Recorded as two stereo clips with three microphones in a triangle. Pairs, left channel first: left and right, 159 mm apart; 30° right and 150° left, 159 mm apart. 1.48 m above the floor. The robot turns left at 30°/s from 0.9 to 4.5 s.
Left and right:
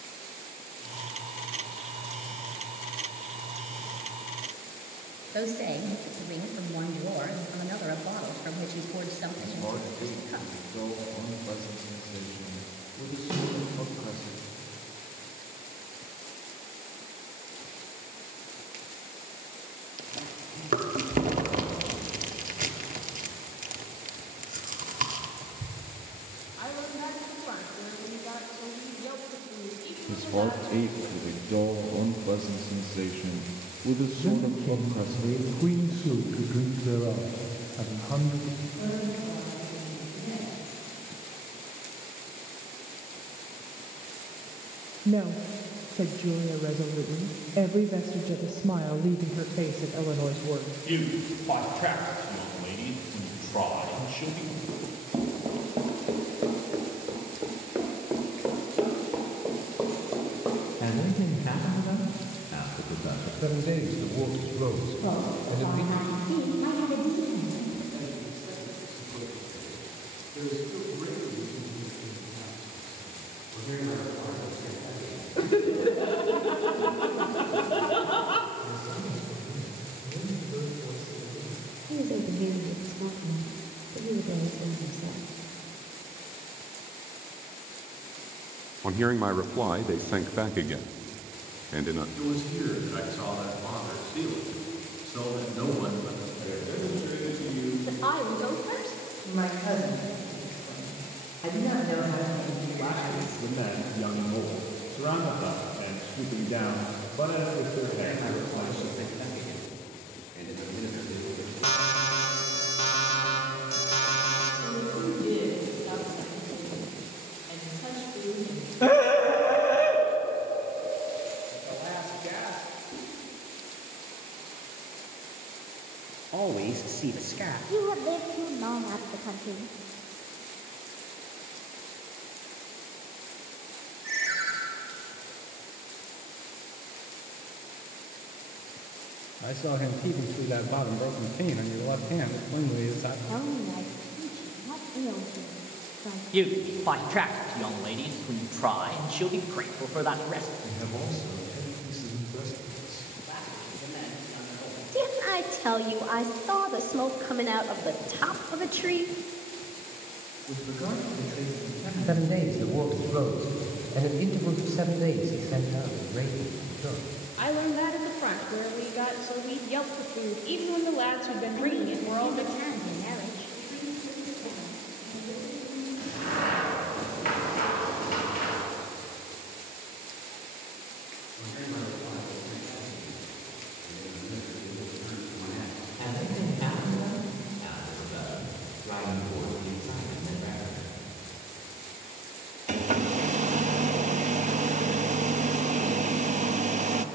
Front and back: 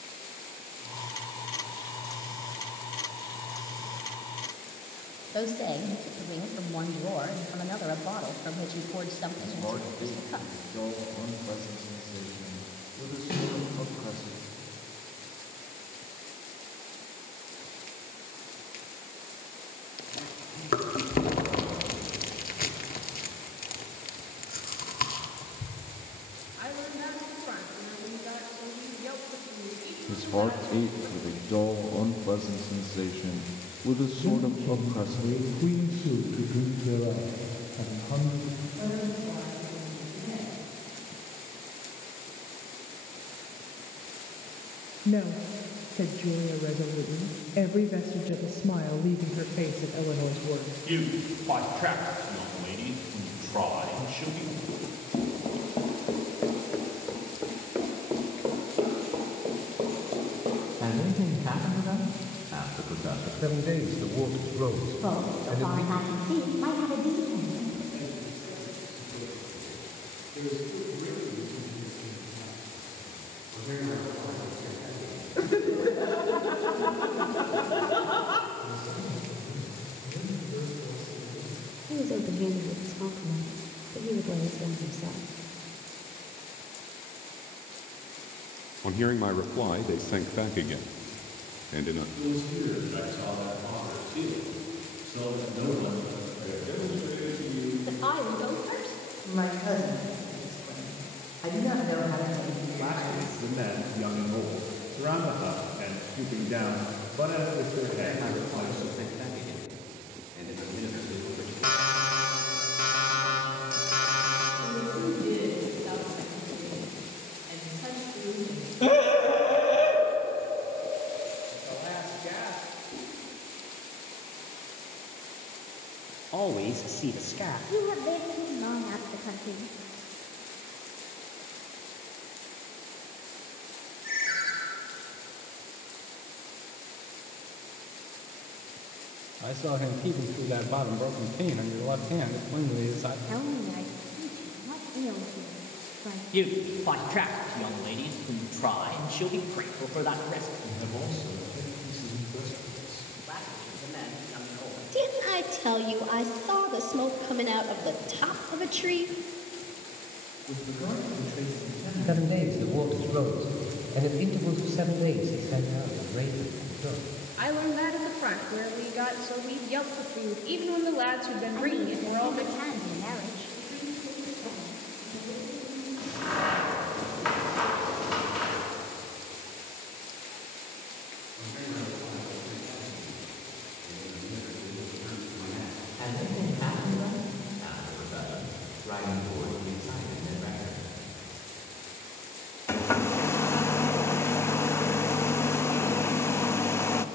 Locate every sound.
5.3 s a woman speaking: 95° right, 0.9 m
9.4 s a man speaking: 30° left, 1.5 m
13.3 s a snare drum: 20° right, 3 m
20.0 s chewing: 55° right, 0.9 m
26.6 s a woman speaking: 150° left, 1.8 m
30.1 s a man speaking: 85° right, 0.6 m
34.2 s a man speaking: straight ahead, 1.0 m
38.6 s a woman speaking: 95° left, 4.5 m
45.0 s a woman speaking: 25° right, 0.6 m
50.9 s a man speaking: 120° left, 2 m
54.7 s running footsteps: 40° right, 2.5 m; by 60.6 s 170° left, 3.5 m
60.8 s a man speaking: 85° left, 1.0 m
63.4 s a man speaking: 140° right, 1.0 m
65.0 s a woman speaking: 65° left, 1.5 m
67.9 s a man speaking: 25° right, 3.5 m
73.5 s a man speaking: 115° left, 4 m
75.4 s laughter: 30° left, 0.8 m
78.6 s a man speaking: 5° right, 5.5 m
81.9 s a woman speaking: 130° right, 0.9 m
88.8 s a man speaking: 15° right, 0.5 m
92.2 s a man speaking: 175° left, 3.5 m
96.4 s a man speaking: 30° left, 2.5 m
97.9 s a woman speaking: 25° left, 1.5 m
99.2 s a man speaking: 35° left, 3 m
102.8 s a man speaking: 135° left, 1.4 m
107.9 s a man speaking: 115° left, 2 m
111.6 s an alarm: 135° left, 2 m
114.6 s a woman speaking: 135° left, 4 m
118.8 s a scream: 15° left, 2.5 m
121.5 s a woman speaking: 55° right, 1.2 m
122.9 s a cat meowing: 10° right, 3.5 m
126.3 s a man speaking: 80° right, 0.7 m
127.7 s a woman speaking: 25° right, 0.7 m
134.0 s a ringtone: 20° right, 4 m
139.4 s a man speaking: 110° left, 0.8 m
143.3 s a woman speaking: 155° left, 1.4 m
146.3 s a man speaking: 5° right, 1.3 m
150.6 s a man speaking: 25° left, 2.5 m
153.3 s a man speaking: 55° left, 2.5 m
154.9 s a woman speaking: 165° right, 0.8 m
160.5 s a man speaking: 15° left, 3 m
162.1 s a man speaking: 160° right, 1.4 m
167.4 s a woman speaking: 130° left, 0.9 m
171.6 s a woman speaking: 55° left, 1.2 m
173.5 s a woman speaking: 110° left, 4 m
176.0 s a crack: 60° left, 3.5 m
181.4 s a man speaking: 100° left, 4 m
186.0 s a man speaking: 40° left, 4 m
192.7 s a hair dryer: 100° right, 0.5 m